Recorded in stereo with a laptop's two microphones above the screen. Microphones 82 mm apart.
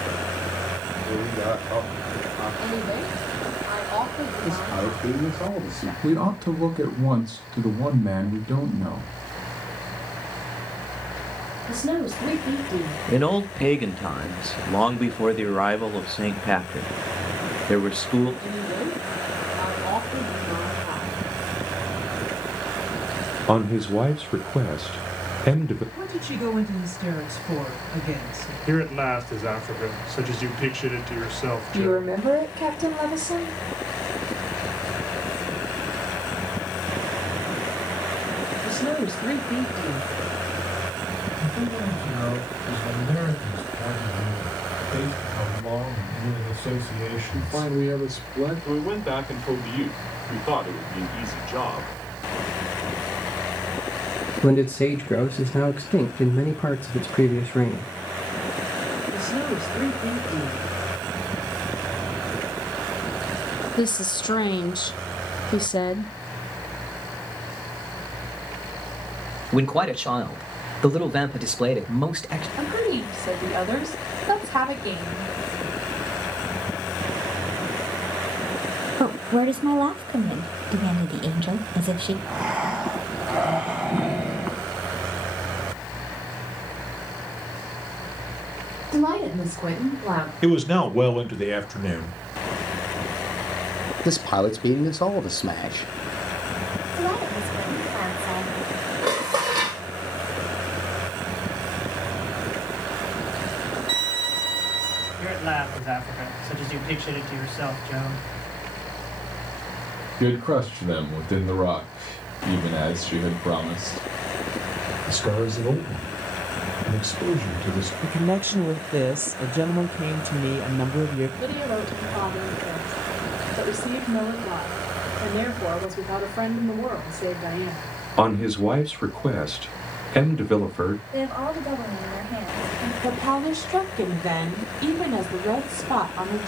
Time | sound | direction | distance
1.1 | a man speaking | 45° right (ahead or behind) | 4 m
2.6 | a woman speaking | 65° right (ahead or behind) | 2.5 m
4.4 | a man speaking | 10° right (ahead or behind) | 2.5 m
6.0 | a man speaking | 55° right (ahead or behind) | 1.8 m
11.7 | a woman speaking | 65° right (ahead or behind) | 3 m
13.1 | a man speaking | 10° left (ahead or behind) | 0.9 m
18.4 | a woman speaking | 65° right (ahead or behind) | 2.5 m
23.5 | a man speaking | 5° right (ahead or behind) | 0.7 m
25.9 | a woman speaking | 30° right (ahead or behind) | 6.5 m
28.7 | a man speaking | centre (ahead or behind) | 2 m
31.7 | a woman speaking | 55° right (ahead or behind) | 2.5 m
38.6 | a woman speaking | 15° left (ahead or behind) | 1.3 m
41.4 | a man speaking | 25° right (ahead or behind) | 7 m
47.3 | a man speaking | 45° right (ahead or behind) | 3.5 m
48.6 | a man speaking | 10° right (ahead or behind) | 4 m
54.4 | a man speaking | 20° left (ahead or behind) | 0.6 m
59.1 | a woman speaking | 15° right (ahead or behind) | 3.5 m
63.8 | a woman speaking | 60° left (ahead or behind) | 0.6 m
69.5 | a man speaking | 10° right (ahead or behind) | 1.3 m
72.6 | a woman speaking | 50° right (ahead or behind) | 3.5 m
79.0 | a woman speaking | 80° right | 1.0 m
82.2 | breathing | 15° right (ahead or behind) | 1.4 m
88.9 | a woman speaking | 30° right (ahead or behind) | 4 m
90.4 | a man speaking | centre (ahead or behind) | 0.9 m
94.0 | a man speaking | 55° left (ahead or behind) | 0.6 m
97.0 | a woman speaking | 25° right (ahead or behind) | 5 m
99.0 | dishes clattering | 55° right (ahead or behind) | 3.5 m
103.9 | a violin | 70° right (ahead or behind) | 2.5 m
105.2 | a man speaking | 20° right (ahead or behind) | 5.5 m
110.2 | a man speaking | 60° right (ahead or behind) | 1.5 m
115.1 | a man speaking | 15° right (ahead or behind) | 5 m
118.0 | a woman speaking | 25° right (ahead or behind) | 0.5 m
121.4 | a woman speaking | 50° right (ahead or behind) | 3.5 m
128.2 | a man speaking | 10° right (ahead or behind) | 1.8 m
131.1 | a woman speaking | 40° right (ahead or behind) | 4.5 m
133.0 | a woman speaking | 45° right (ahead or behind) | 3 m